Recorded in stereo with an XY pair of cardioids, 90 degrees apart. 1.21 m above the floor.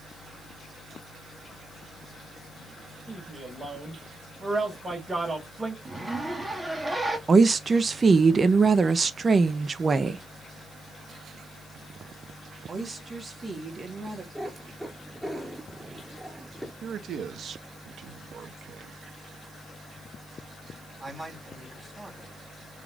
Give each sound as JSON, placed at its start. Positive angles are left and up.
{"t": 3.1, "sound": "a man speaking", "azimuth_deg": -25, "distance_m": 5.5}
{"t": 5.8, "sound": "a zipper", "azimuth_deg": -15, "distance_m": 2.0}
{"t": 7.3, "sound": "a woman speaking", "azimuth_deg": -35, "distance_m": 0.7}
{"t": 12.7, "sound": "a woman speaking", "azimuth_deg": -40, "distance_m": 2.5}
{"t": 14.3, "sound": "a cat meowing", "azimuth_deg": -10, "distance_m": 4.0}
{"t": 16.8, "sound": "a man speaking", "azimuth_deg": -60, "distance_m": 1.2}
{"t": 21.0, "sound": "a man speaking", "azimuth_deg": -15, "distance_m": 6.0}